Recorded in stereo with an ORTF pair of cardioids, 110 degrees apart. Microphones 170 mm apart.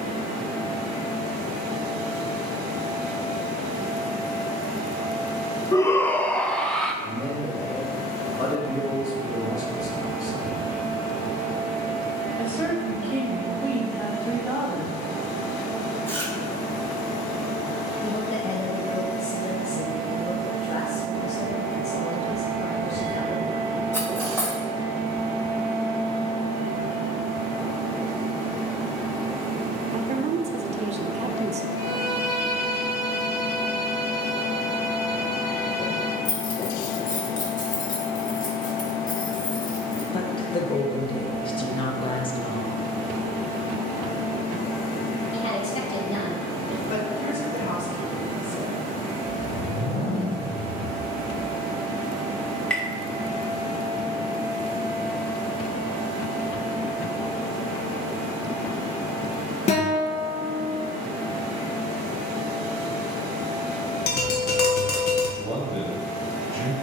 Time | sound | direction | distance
5.7 | a shout | 20° left | 0.5 m
7.0 | a man speaking | 20° left | 2 m
12.4 | a woman speaking | 10° left | 3 m
16.1 | chewing | 15° left | 1.8 m
18.0 | a woman speaking | 40° left | 1.2 m
23.9 | cutlery clinking | 15° left | 3 m
29.9 | a woman speaking | 40° right | 0.8 m
31.8 | a violin | 35° left | 2 m
36.2 | keys jangling | 55° left | 1.8 m
40.1 | a woman speaking | 30° left | 1.4 m
45.3 | a woman speaking | 40° left | 3 m
46.9 | a woman speaking | 45° left | 3 m
49.2 | a whoosh | 65° left | 1.8 m
52.7 | tapping | 5° left | 1.3 m
59.7 | a guitar | 40° left | 1.4 m
64.1 | tapping | 70° left | 1.2 m
65.4 | a man speaking | 20° right | 1.3 m